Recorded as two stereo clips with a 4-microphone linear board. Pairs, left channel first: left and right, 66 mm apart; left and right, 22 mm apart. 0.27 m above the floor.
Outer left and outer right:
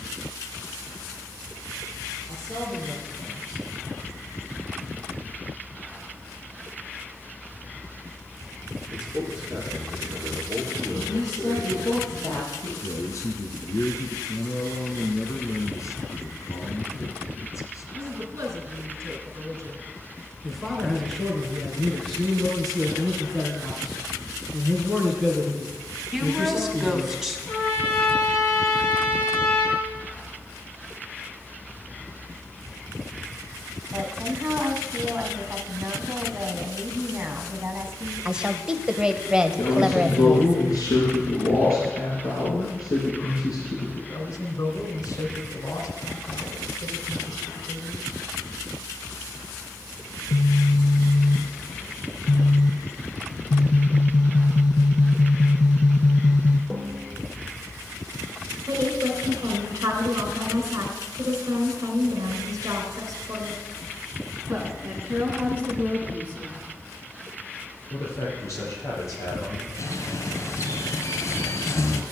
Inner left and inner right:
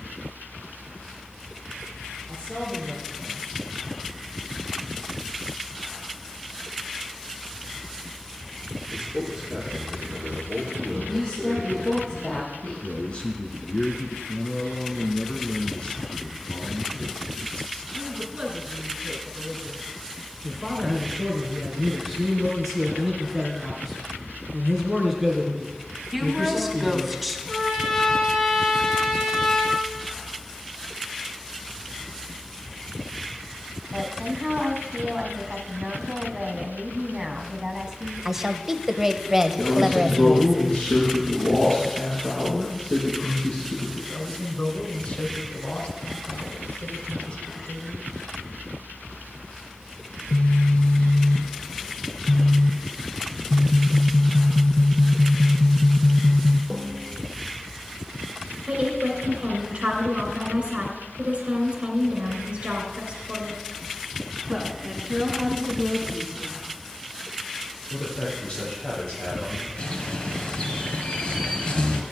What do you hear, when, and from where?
2.3 s a woman speaking: 45° left (ahead or behind), 7 m
8.9 s a man speaking: 15° right (ahead or behind), 4.5 m
10.9 s a woman speaking: 55° left (ahead or behind), 7.5 m
12.8 s a man speaking: 50° left (ahead or behind), 2.5 m
17.9 s a woman speaking: 45° right (ahead or behind), 3.5 m
20.4 s a man speaking: centre (ahead or behind), 4 m
26.1 s a woman speaking: 5° right (ahead or behind), 2 m
27.5 s a trumpet: 25° left (ahead or behind), 5.5 m
33.9 s a woman speaking: 30° right (ahead or behind), 1.9 m
38.2 s a woman speaking: 15° right (ahead or behind), 1.0 m
39.6 s a man speaking: 60° left (ahead or behind), 4.5 m
44.1 s a man speaking: 60° left (ahead or behind), 2.5 m
50.1 s a phone buzzing: 85° left, 0.5 m
56.7 s a snare drum: 5° left (ahead or behind), 5 m
58.7 s a woman speaking: 50° right (ahead or behind), 3 m
64.5 s a woman speaking: 25° right (ahead or behind), 3.5 m
67.9 s a man speaking: 45° left (ahead or behind), 7 m
69.8 s a bird: 50° left (ahead or behind), 2.5 m